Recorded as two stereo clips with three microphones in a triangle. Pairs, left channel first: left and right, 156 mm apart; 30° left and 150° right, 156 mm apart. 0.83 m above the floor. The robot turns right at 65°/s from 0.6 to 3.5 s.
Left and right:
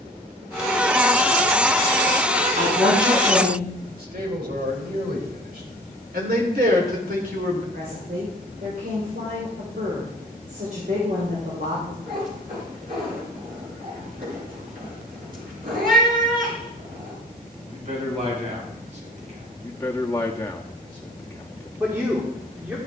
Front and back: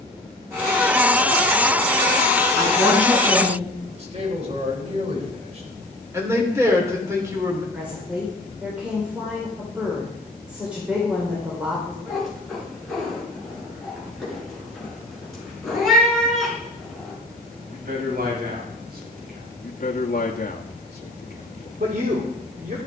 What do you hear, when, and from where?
2.6 s a woman speaking: 130° right, 8 m; by 3.7 s 70° right, 8 m
4.0 s a man speaking: 105° right, 4 m
6.1 s a man speaking: 80° right, 3.5 m
7.7 s a woman speaking: 70° right, 3.5 m
12.1 s a cat meowing: 60° right, 6.5 m
17.7 s a man speaking: 135° right, 5.5 m
19.6 s a man speaking: 10° left, 1.0 m
21.8 s a man speaking: 165° right, 2 m